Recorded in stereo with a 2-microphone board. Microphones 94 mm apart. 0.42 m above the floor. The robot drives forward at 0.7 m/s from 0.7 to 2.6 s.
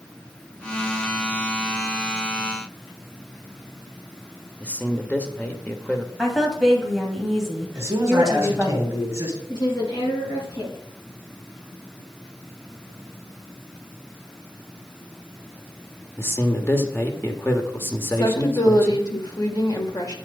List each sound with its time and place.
4.6 s a man speaking: 15° left (ahead or behind), 1.1 m
6.2 s a woman speaking: centre (ahead or behind), 2 m
7.8 s a man speaking: 30° right (ahead or behind), 3 m
9.5 s a woman speaking: 55° left (ahead or behind), 3.5 m
16.2 s a man speaking: 25° left (ahead or behind), 1.1 m
18.1 s a woman speaking: 40° left (ahead or behind), 1.5 m